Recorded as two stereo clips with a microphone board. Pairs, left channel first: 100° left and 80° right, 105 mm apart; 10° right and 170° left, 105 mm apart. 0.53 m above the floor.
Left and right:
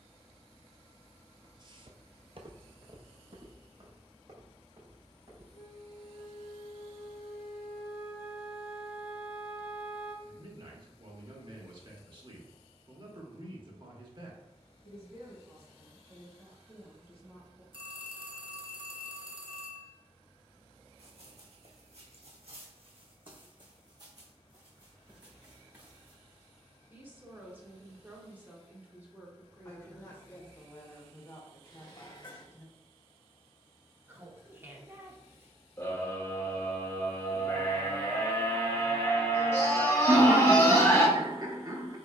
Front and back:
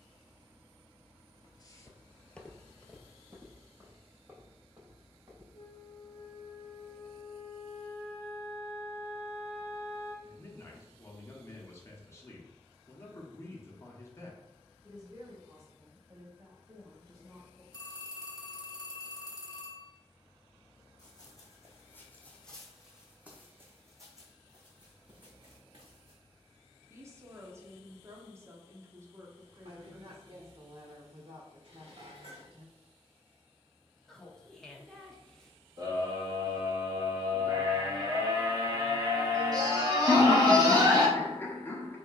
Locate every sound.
1.4 s footsteps: 35° right, 0.7 m; by 5.4 s 130° right, 2.5 m
5.5 s a flute: 165° right, 2 m
10.2 s a man speaking: 65° right, 1.1 m
14.8 s a woman speaking: 135° right, 2 m
17.7 s a phone ringing: 55° right, 1.0 m
21.0 s running footsteps: 60° right, 1.6 m; by 26.2 s 155° right, 2.5 m
26.9 s a woman speaking: 140° right, 0.8 m
29.6 s a woman speaking: 160° left, 1.5 m
31.6 s dishes clattering: 145° left, 1.0 m
34.1 s laughter: 90° right, 0.7 m
35.8 s a scream: 145° left, 1.4 m
40.1 s laughter: 65° right, 1.0 m